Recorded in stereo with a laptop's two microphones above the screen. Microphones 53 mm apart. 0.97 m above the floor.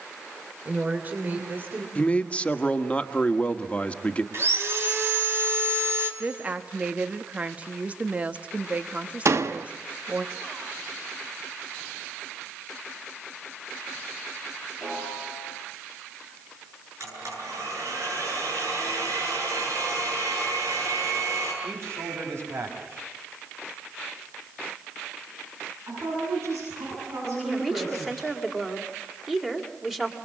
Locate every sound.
0.7 s a woman speaking: 30° right (ahead or behind), 3 m; by 1.9 s 40° right (ahead or behind), 3.5 m
1.9 s a man speaking: 25° left (ahead or behind), 1.8 m
4.3 s sawing: 55° right (ahead or behind), 3.5 m
6.2 s a woman speaking: 25° right (ahead or behind), 1.5 m
9.2 s a door slam: 65° right (ahead or behind), 1.0 m
14.8 s a snare drum: 10° right (ahead or behind), 9.5 m
17.0 s a blender: 65° right (ahead or behind), 10 m
21.6 s a man speaking: 60° right (ahead or behind), 7.5 m
25.9 s a woman speaking: 60° right (ahead or behind), 9 m
27.2 s a woman speaking: 5° right (ahead or behind), 3.5 m